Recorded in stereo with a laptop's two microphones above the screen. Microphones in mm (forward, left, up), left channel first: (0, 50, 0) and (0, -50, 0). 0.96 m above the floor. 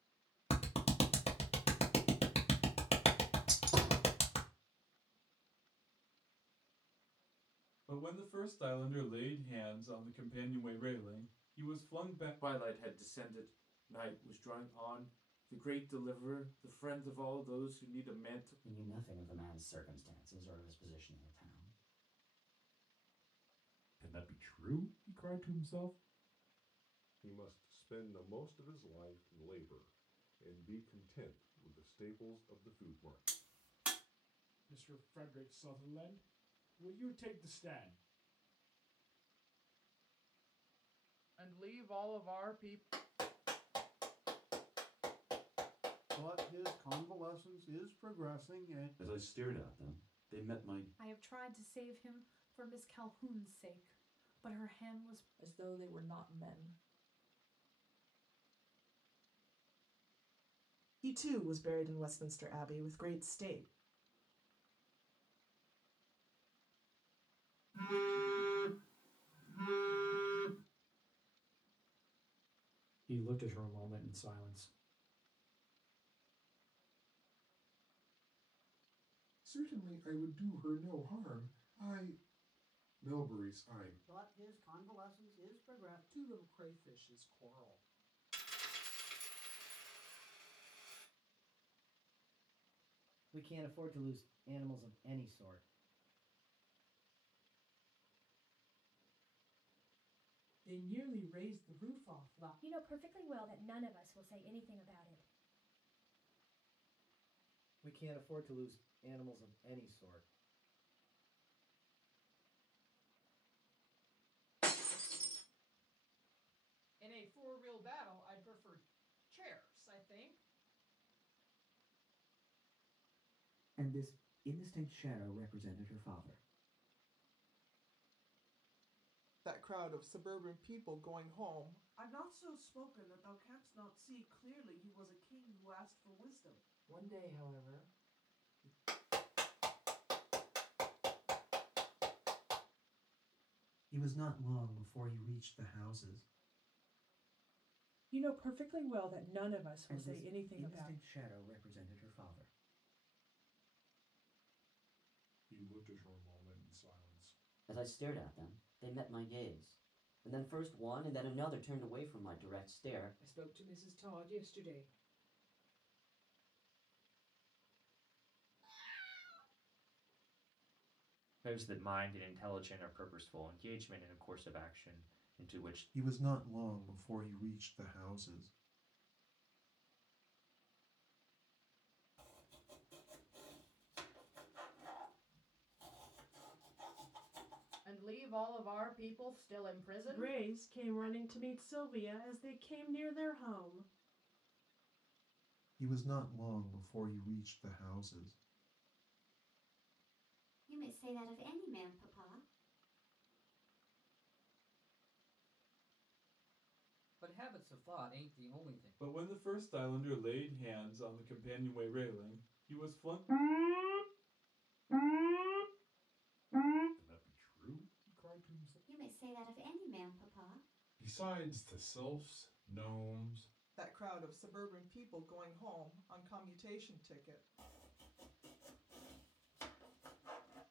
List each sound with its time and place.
0.5 s a clap: 75° left (ahead or behind), 0.5 m
3.5 s a gunshot: 40° right (ahead or behind), 0.7 m
7.9 s a man speaking: 50° left (ahead or behind), 1.1 m
12.4 s a man speaking: 25° left (ahead or behind), 1.0 m
18.6 s a man speaking: 35° left (ahead or behind), 1.0 m
24.0 s a man speaking: 25° left (ahead or behind), 1.7 m
27.2 s a man speaking: 45° left (ahead or behind), 0.5 m
33.3 s a crack: 10° right (ahead or behind), 0.9 m
34.7 s a man speaking: 5° right (ahead or behind), 1.5 m
41.4 s a woman speaking: 10° right (ahead or behind), 0.6 m
42.9 s a clap: 40° left (ahead or behind), 0.9 m
46.2 s a man speaking: 30° right (ahead or behind), 0.5 m
49.0 s a man speaking: 20° right (ahead or behind), 0.8 m
51.0 s a woman speaking: centre (ahead or behind), 0.6 m
55.4 s a woman speaking: 65° right (ahead or behind), 0.6 m
61.0 s a woman speaking: 30° right (ahead or behind), 0.6 m
67.7 s a phone buzzing: 40° left (ahead or behind), 1.4 m
73.1 s a man speaking: centre (ahead or behind), 1.5 m
79.5 s a man speaking: 35° right (ahead or behind), 1.3 m
84.1 s a man speaking: 20° right (ahead or behind), 1.2 m
86.1 s a woman speaking: 50° right (ahead or behind), 1.0 m
88.3 s a dropped coin: 5° right (ahead or behind), 1.5 m
93.3 s a man speaking: 60° right (ahead or behind), 0.5 m
100.7 s a woman speaking: 30° right (ahead or behind), 1.7 m
102.6 s a woman speaking: 15° right (ahead or behind), 0.8 m
107.8 s a man speaking: 25° left (ahead or behind), 0.8 m
114.6 s breaking glass: 10° left (ahead or behind), 1.4 m
117.0 s a woman speaking: 15° right (ahead or behind), 1.3 m
123.8 s a man speaking: 35° right (ahead or behind), 1.8 m
129.4 s a woman speaking: 45° right (ahead or behind), 0.5 m
132.0 s a woman speaking: 15° left (ahead or behind), 1.2 m
136.9 s a woman speaking: 35° right (ahead or behind), 1.1 m
138.9 s a clap: 40° right (ahead or behind), 1.0 m
143.9 s a man speaking: 25° left (ahead or behind), 1.3 m
148.1 s a woman speaking: 55° right (ahead or behind), 0.6 m
149.9 s a man speaking: 25° right (ahead or behind), 0.7 m
155.5 s a man speaking: 30° right (ahead or behind), 0.9 m
157.7 s a man speaking: 40° left (ahead or behind), 0.8 m
163.2 s a woman speaking: 50° right (ahead or behind), 0.7 m
168.6 s a cat meowing: 50° right (ahead or behind), 0.5 m
171.4 s a man speaking: 45° right (ahead or behind), 0.6 m
175.9 s a man speaking: 25° right (ahead or behind), 0.6 m
182.2 s chopping: 20° right (ahead or behind), 0.9 m
187.8 s a woman speaking: 35° right (ahead or behind), 1.6 m
190.1 s a woman speaking: 15° left (ahead or behind), 0.6 m
195.8 s a man speaking: 35° left (ahead or behind), 0.5 m
200.7 s a woman speaking: 20° left (ahead or behind), 1.6 m
207.2 s a man speaking: 25° right (ahead or behind), 0.9 m
209.0 s a man speaking: 30° right (ahead or behind), 1.2 m
213.3 s an alarm: 10° right (ahead or behind), 0.8 m
217.0 s a man speaking: 20° left (ahead or behind), 0.9 m
218.9 s a woman speaking: 25° right (ahead or behind), 1.5 m
221.0 s a man speaking: 20° left (ahead or behind), 1.6 m
223.8 s a woman speaking: 40° right (ahead or behind), 0.7 m
227.6 s chopping: 25° left (ahead or behind), 0.5 m